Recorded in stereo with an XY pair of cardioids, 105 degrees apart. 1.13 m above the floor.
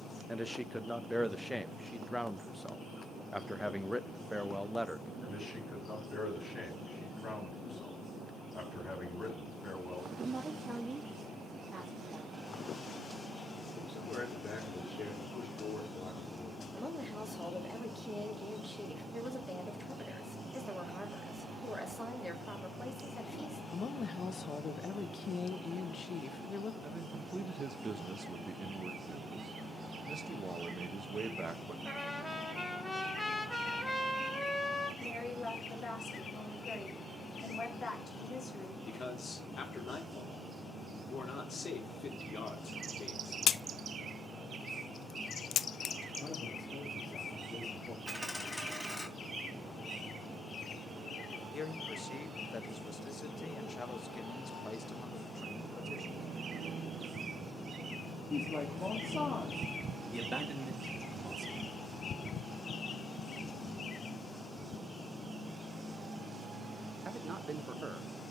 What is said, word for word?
and as she could not bear the shame, she drowned herself, after having written a farewell letter. And as she could not bear the shame, she drowned herself, after having written a farewell letter. Did Mother tell you? Somewhere at the back of the shed, pushed doors locked the door. Among the household of every king and chief, there was a band of trumpeters, as there were harpers, who were assigned their proper places at feasts. Among the household of every king and chief, there was... Having completed his business with the inward business, Mister Waller made his way back when... Mary left the basket on the grave and went back to his room. Because, after nightfall, you are not safe fifty yards from the gates. Here he perceived that his rusticity and shallow skimmings placed him under the train of petition. He's like Ronsard. The abandonment possible. Have it not been for her,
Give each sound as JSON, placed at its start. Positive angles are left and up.
{"t": 0.3, "sound": "a man speaking", "azimuth_deg": 0, "distance_m": 0.7}
{"t": 5.2, "sound": "a man speaking", "azimuth_deg": 15, "distance_m": 5.0}
{"t": 10.2, "sound": "a woman speaking", "azimuth_deg": -25, "distance_m": 1.6}
{"t": 13.8, "sound": "a man speaking", "azimuth_deg": 45, "distance_m": 3.0}
{"t": 16.7, "sound": "a woman speaking", "azimuth_deg": -5, "distance_m": 2.5}
{"t": 23.7, "sound": "a woman speaking", "azimuth_deg": 45, "distance_m": 1.0}
{"t": 26.8, "sound": "a man speaking", "azimuth_deg": -35, "distance_m": 0.9}
{"t": 31.9, "sound": "a trumpet", "azimuth_deg": -5, "distance_m": 2.5}
{"t": 35.0, "sound": "a woman speaking", "azimuth_deg": 35, "distance_m": 3.0}
{"t": 38.9, "sound": "a man speaking", "azimuth_deg": 50, "distance_m": 2.5}
{"t": 43.5, "sound": "a crack", "azimuth_deg": 65, "distance_m": 0.6}
{"t": 46.2, "sound": "a man speaking", "azimuth_deg": 35, "distance_m": 2.5}
{"t": 48.1, "sound": "a dropped coin", "azimuth_deg": 10, "distance_m": 3.0}
{"t": 51.5, "sound": "a man speaking", "azimuth_deg": 35, "distance_m": 0.8}
{"t": 58.3, "sound": "a woman speaking", "azimuth_deg": 35, "distance_m": 2.5}
{"t": 60.1, "sound": "a man speaking", "azimuth_deg": -20, "distance_m": 1.8}
{"t": 67.0, "sound": "a man speaking", "azimuth_deg": -35, "distance_m": 1.0}